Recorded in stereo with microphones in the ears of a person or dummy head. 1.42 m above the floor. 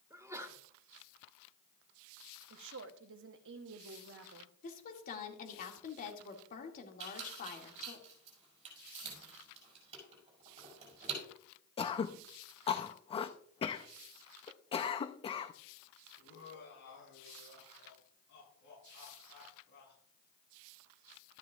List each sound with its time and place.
0.1 s a sneeze: 15° right (ahead or behind), 1.3 m
2.5 s a woman speaking: 65° right (ahead or behind), 0.9 m
4.6 s a woman speaking: 45° left (ahead or behind), 2 m
7.0 s a squeak: 30° right (ahead or behind), 5.5 m
11.8 s throat clearing: 30° left (ahead or behind), 0.5 m
16.2 s laughter: 60° left (ahead or behind), 7 m